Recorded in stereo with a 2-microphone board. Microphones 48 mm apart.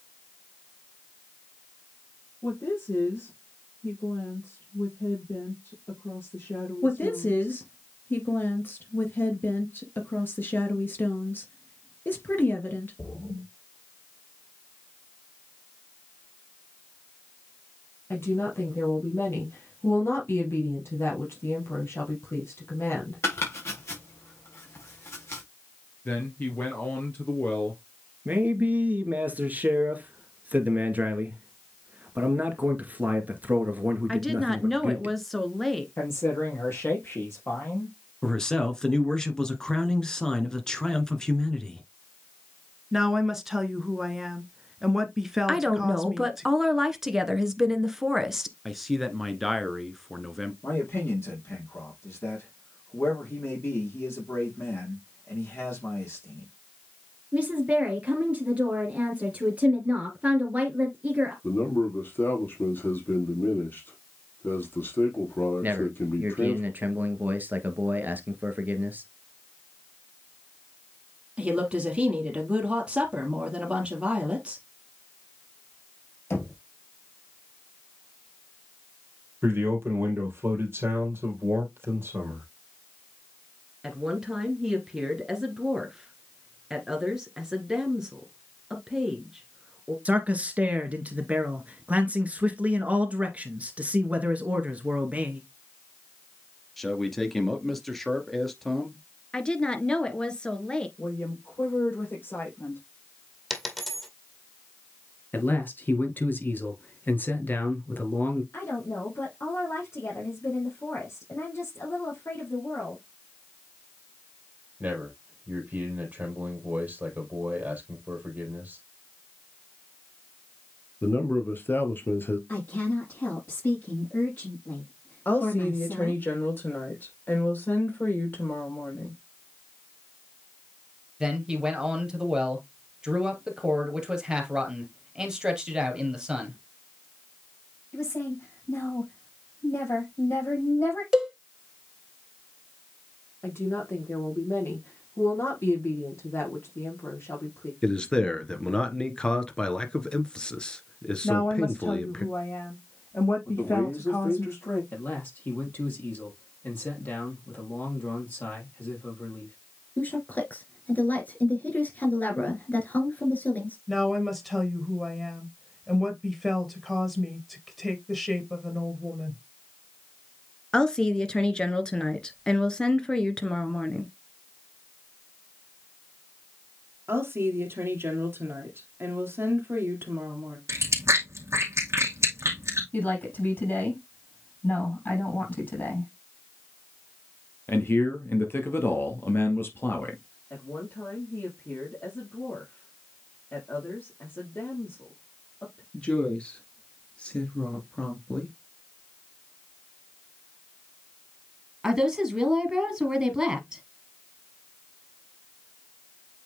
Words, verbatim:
What this is, he glanced with head bent across the shadowy stones. What this is, he glanced with head bent across the shadowy stones, is pretty evident. I do not think there will be many who will not be obedient to that which the Emperor shall be pleased to command. Then he went on to the well. Maybe, Master Sheriff, said the man dryly. But I'm not going to fly at the throat of one who did, I did not know it was so late. Considering her shape, she's fine. For herself, the new worship was a crowning sign of the triumph of humanity. Now I must tell you who I am, and what befell I to don't know, but to... all our life together has been in the forest. I see that in my diary for November. My opinion, said Pencroft, is that whoever he may be, he is a brave man, and he has my esteem. Missus Barry, coming to the door in answer to a timid knock, found a white-lipped, eager... The number of establishments has been diminished as the staple products Never. that can be... Never. You're in a trembling voice like a boy asking for forgiveness. He looked as if he needed a good hot supper more than a bunch of violets. Through the open window floated sounds of warmth and summer. At one time he appeared as a dwarf, at others as a damsel, a page. Zarka stared into the barrel, glancing swiftly in all directions to see whether his orders were obeyed. Shall we take him up, Mister Sharp? Asked Tom. I did not know it was so late. William quivered with excitement. At last he went to his easel and sat down with a long... I don't know, but all our life together has been in the forest, and I'm just a little afraid of the world. Never, he repeated in a trembling voice like a boy asking for forgiveness. The number of establishments has... I cannot help speaking urgently. I'll see myself. the Attorney General tonight, and will send for you tomorrow morning. Then he went on to the well, drew up the cord which was half rotten, and stretched it out in the sun. He was saying, no, never, never, never... I do not think there will be many who will not be obedient to that which the Emperor shall be pleased. It is there that monotony caused by lack of emphasis is so now painfully... Now I must tell you who I am, and what befell to cause me strength. At last he went to his easel, and sat down with a long-drawn sigh as if of relief. Two sharp clicks, and the light in the hideous candelabra that hung from the ceilings. Now I must tell you who I am, and what befell to cause me to take the shape of an old woman. I'll see the Attorney General tonight, and will send for you tomorrow morning. I'll see the Attorney General tonight, and will send for you tomorrow morning. You'd like it to be today? No, I don't want to today. And here, in the thick of it all, a man was plowing. At one time he appeared as a dwarf, at others as a damsel. A Joyce, said Rob promptly. Are those his real eyebrows, or were they blacked?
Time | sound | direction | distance
2.4 | a woman speaking | 65° left (ahead or behind) | 4.5 m
6.8 | a woman speaking | 45° left (ahead or behind) | 2.5 m
13.0 | a splash | 50° left (ahead or behind) | 4.5 m
18.1 | a woman speaking | 65° left (ahead or behind) | 3 m
23.2 | chopping | 75° left (ahead or behind) | 3.5 m
26.1 | a man speaking | 40° left (ahead or behind) | 1.6 m
28.2 | a man speaking | 35° right (ahead or behind) | 2 m
34.1 | a woman speaking | centre (ahead or behind) | 1.1 m
36.0 | a man speaking | 60° left (ahead or behind) | 3.5 m
38.2 | a man speaking | 15° left (ahead or behind) | 1.5 m
42.9 | a woman speaking | 10° right (ahead or behind) | 1.1 m
45.5 | a woman speaking | 10° right (ahead or behind) | 1.2 m
48.6 | a man speaking | 5° right (ahead or behind) | 1.1 m
50.6 | a man speaking | 65° left (ahead or behind) | 4.5 m
57.3 | a woman speaking | 35° right (ahead or behind) | 2 m
61.4 | a man speaking | 50° left (ahead or behind) | 3.5 m
65.6 | a man speaking | 40° right (ahead or behind) | 1.6 m
71.4 | a woman speaking | 25° right (ahead or behind) | 3 m
76.3 | knocking | 65° left (ahead or behind) | 3 m
79.4 | a man speaking | 55° right (ahead or behind) | 3 m
83.8 | a woman speaking | 15° right (ahead or behind) | 1.7 m
90.0 | a man speaking | 30° right (ahead or behind) | 1.9 m
96.8 | a man speaking | 5° left (ahead or behind) | 1.9 m
99.3 | a woman speaking | 20° left (ahead or behind) | 1.4 m
101.0 | a woman speaking | 50° left (ahead or behind) | 4.5 m
103.5 | a dropped coin | 10° left (ahead or behind) | 1.9 m
105.3 | a man speaking | 45° left (ahead or behind) | 2.0 m
108.5 | a woman speaking | 70° left (ahead or behind) | 4.5 m
114.8 | a man speaking | 35° right (ahead or behind) | 3.5 m
121.0 | a man speaking | 50° left (ahead or behind) | 1.9 m
122.5 | a woman speaking | 55° left (ahead or behind) | 4.5 m
125.2 | a woman speaking | 50° left (ahead or behind) | 4.5 m
131.2 | a man speaking | 20° right (ahead or behind) | 2.5 m
137.9 | a woman speaking | 70° left (ahead or behind) | 5.5 m
141.1 | a cowbell | 10° right (ahead or behind) | 0.9 m
143.4 | a woman speaking | 70° left (ahead or behind) | 4 m
147.8 | a man speaking | 20° left (ahead or behind) | 1.4 m
151.2 | a woman speaking | 60° left (ahead or behind) | 5 m
153.4 | a man speaking | 70° left (ahead or behind) | 5 m
154.9 | a man speaking | 50° left (ahead or behind) | 4 m
160.0 | a woman speaking | 40° left (ahead or behind) | 4.5 m
163.9 | a woman speaking | 10° left (ahead or behind) | 2.5 m
170.7 | a woman speaking | 20° left (ahead or behind) | 1.3 m
177.1 | a woman speaking | 60° right (ahead or behind) | 2.5 m
180.7 | chewing | 80° right | 2.5 m
182.9 | a woman speaking | 50° left (ahead or behind) | 5.5 m
187.7 | a man speaking | 55° left (ahead or behind) | 2 m
190.5 | a woman speaking | 50° left (ahead or behind) | 4 m
195.9 | a woman speaking | 25° left (ahead or behind) | 1.7 m
201.8 | a woman speaking | 15° right (ahead or behind) | 2 m